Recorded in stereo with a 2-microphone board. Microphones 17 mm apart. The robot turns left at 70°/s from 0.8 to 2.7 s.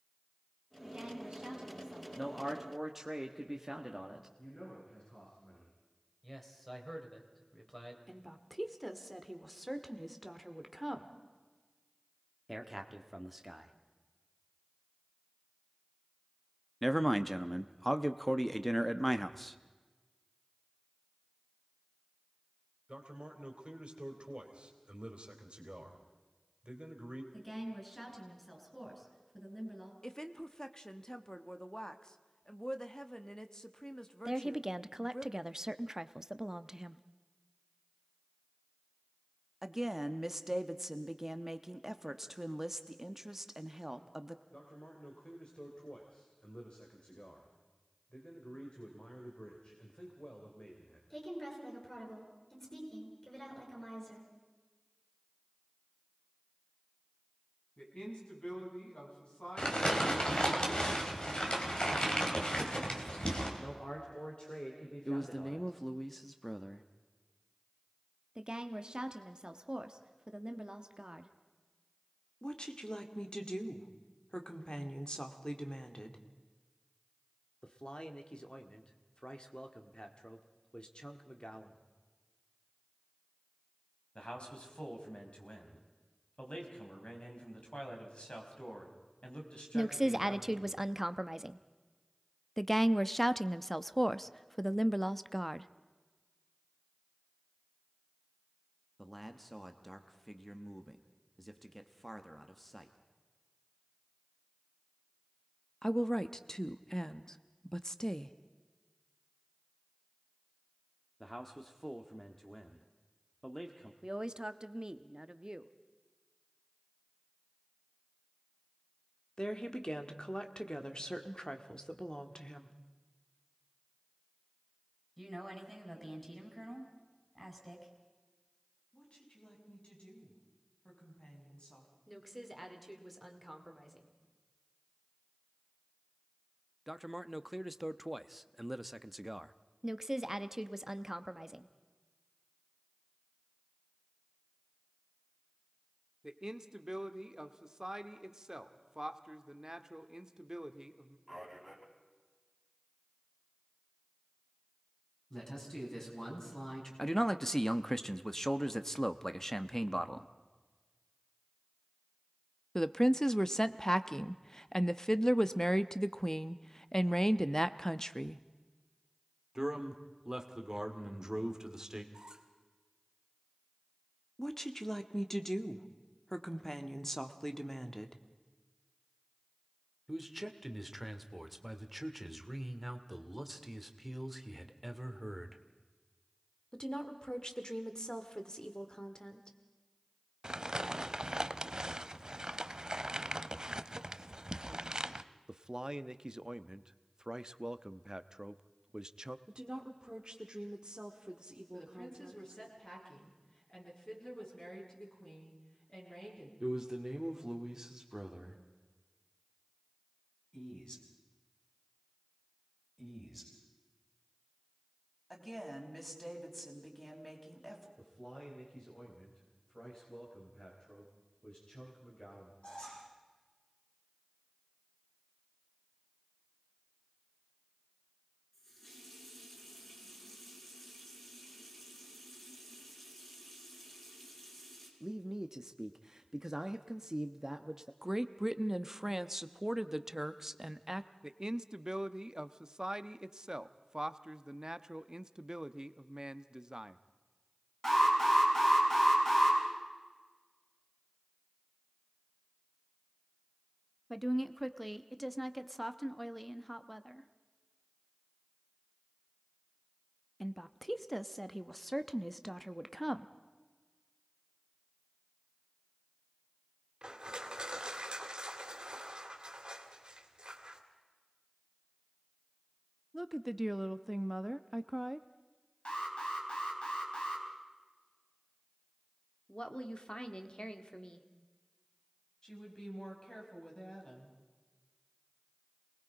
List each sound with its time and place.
0.8 s a woman speaking: 75° right, 7 m; by 2.1 s 160° right, 7 m
2.2 s a man speaking: 15° left, 1.3 m; by 4.3 s 20° right, 1.3 m
4.4 s a man speaking: 70° left (ahead or behind), 6.5 m
6.2 s a man speaking: 15° left (ahead or behind), 3 m
8.1 s a woman speaking: 5° left (ahead or behind), 1.9 m
12.5 s a man speaking: 5° right (ahead or behind), 1.4 m
16.8 s a man speaking: 10° left (ahead or behind), 0.7 m
22.9 s a man speaking: 70° right (ahead or behind), 3.5 m
27.3 s a woman speaking: 5° left (ahead or behind), 5.5 m
30.0 s a woman speaking: 40° left (ahead or behind), 1.1 m
34.2 s a woman speaking: 25° right (ahead or behind), 0.6 m
39.6 s a woman speaking: 15° right (ahead or behind), 0.9 m
44.5 s a man speaking: 70° left (ahead or behind), 2.5 m
51.1 s a woman speaking: 25° left (ahead or behind), 8.5 m
57.8 s a man speaking: 80° left, 6.5 m
59.6 s crumpling: 55° left (ahead or behind), 3.5 m
63.6 s a man speaking: 65° left (ahead or behind), 2.5 m
65.0 s a man speaking: 10° left (ahead or behind), 0.7 m
68.3 s a woman speaking: 45° right (ahead or behind), 1.1 m
72.4 s a woman speaking: 55° left (ahead or behind), 1.9 m
77.6 s a man speaking: 60° left (ahead or behind), 1.7 m
84.2 s a man speaking: 80° left, 4 m
89.7 s a woman speaking: 15° right (ahead or behind), 0.6 m
92.6 s a woman speaking: 15° left (ahead or behind), 0.5 m
99.0 s a man speaking: 10° left (ahead or behind), 1.0 m
105.8 s a woman speaking: 35° left (ahead or behind), 0.6 m
111.2 s a man speaking: 15° left (ahead or behind), 1.2 m
114.0 s a woman speaking: 40° right (ahead or behind), 0.8 m
119.4 s a woman speaking: 50° left (ahead or behind), 1.5 m
125.2 s a woman speaking: 5° left (ahead or behind), 4.5 m
128.9 s a woman speaking: 70° left (ahead or behind), 5.5 m
132.1 s a woman speaking: centre (ahead or behind), 2.5 m
136.9 s a man speaking: 5° right (ahead or behind), 0.6 m
139.8 s a woman speaking: 20° right (ahead or behind), 0.8 m
146.2 s a man speaking: 35° right (ahead or behind), 1.3 m
151.3 s a man speaking: 10° left (ahead or behind), 4.5 m
155.3 s a man speaking: 35° left (ahead or behind), 6 m
157.0 s a man speaking: 25° left (ahead or behind), 0.8 m
162.8 s a woman speaking: 30° left (ahead or behind), 0.5 m
169.6 s a man speaking: 30° right (ahead or behind), 2 m
172.1 s a squeak: 45° right (ahead or behind), 1.8 m
174.4 s a woman speaking: 25° left (ahead or behind), 1.2 m
180.1 s a man speaking: 5° right (ahead or behind), 1.6 m
186.7 s a woman speaking: 45° left (ahead or behind), 1.7 m
190.4 s crumpling: 45° right (ahead or behind), 0.7 m
195.5 s a man speaking: 35° right (ahead or behind), 0.6 m
199.5 s a woman speaking: 50° right (ahead or behind), 1.6 m
201.7 s a woman speaking: 50° left (ahead or behind), 8 m
206.6 s a man speaking: 20° right (ahead or behind), 1.5 m
210.5 s a man speaking: 55° left (ahead or behind), 6 m
213.0 s a man speaking: centre (ahead or behind), 4 m
215.3 s a woman speaking: 10° left (ahead or behind), 4 m
218.0 s a man speaking: 50° left (ahead or behind), 4 m
222.6 s a squeak: 60° left (ahead or behind), 7.5 m
228.5 s a running tap: 20° left (ahead or behind), 5 m
235.0 s a man speaking: 25° right (ahead or behind), 0.7 m
238.0 s a woman speaking: 15° right (ahead or behind), 0.7 m
241.2 s a man speaking: 35° right (ahead or behind), 0.6 m
247.8 s an alarm: 30° left (ahead or behind), 6.5 m
254.1 s a woman speaking: 5° left (ahead or behind), 0.9 m
260.4 s a woman speaking: 10° left (ahead or behind), 0.8 m
267.0 s crushing: 50° right (ahead or behind), 2.5 m
273.1 s a woman speaking: centre (ahead or behind), 0.5 m
275.9 s an alarm: 70° left (ahead or behind), 3.5 m
279.5 s a woman speaking: 55° left (ahead or behind), 1.5 m
282.4 s a woman speaking: 40° left (ahead or behind), 4.5 m